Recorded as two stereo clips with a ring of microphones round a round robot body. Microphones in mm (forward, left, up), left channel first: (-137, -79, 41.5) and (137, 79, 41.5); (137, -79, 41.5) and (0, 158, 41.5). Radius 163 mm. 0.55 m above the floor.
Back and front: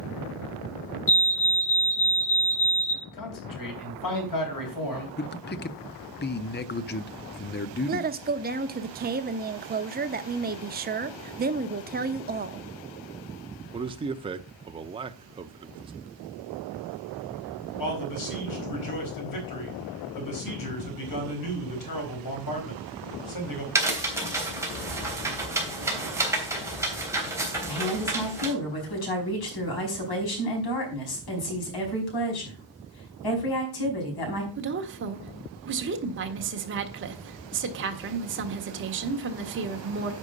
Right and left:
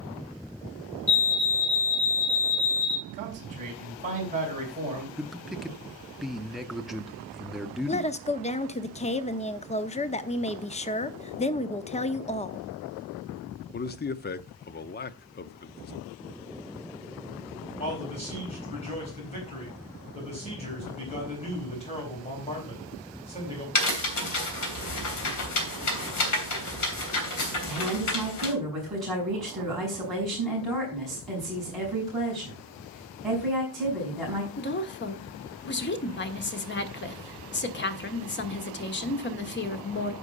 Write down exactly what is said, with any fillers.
Concentrate in fine pottery form. Could the picket be negligent in their duty? Let us go down to the cave in the enclosure that we may be sure. Then we will tell you all. What is the effect of a lack of invisibility? While the besieged rejoiced in victory, the besiegers have begun anew the terrible bombardment, sending a... Hand is my floater with which I reach through isolation and darkness and seize every pleasure, every activity that might... Udolpho was written by Missus Radcliffe, said Catherine with some hesitation from the fear of more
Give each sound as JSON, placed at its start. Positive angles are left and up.
{"t": 1.1, "sound": "a fire alarm", "azimuth_deg": -120, "distance_m": 3.0}
{"t": 3.0, "sound": "a man speaking", "azimuth_deg": -175, "distance_m": 3.5}
{"t": 5.2, "sound": "a man speaking", "azimuth_deg": -150, "distance_m": 0.7}
{"t": 7.9, "sound": "a woman speaking", "azimuth_deg": -10, "distance_m": 0.8}
{"t": 13.7, "sound": "a man speaking", "azimuth_deg": -35, "distance_m": 0.8}
{"t": 17.8, "sound": "a man speaking", "azimuth_deg": -130, "distance_m": 4.5}
{"t": 23.8, "sound": "a crack", "azimuth_deg": -50, "distance_m": 3.0}
{"t": 27.7, "sound": "a woman speaking", "azimuth_deg": -150, "distance_m": 5.5}
{"t": 34.6, "sound": "a woman speaking", "azimuth_deg": -15, "distance_m": 1.7}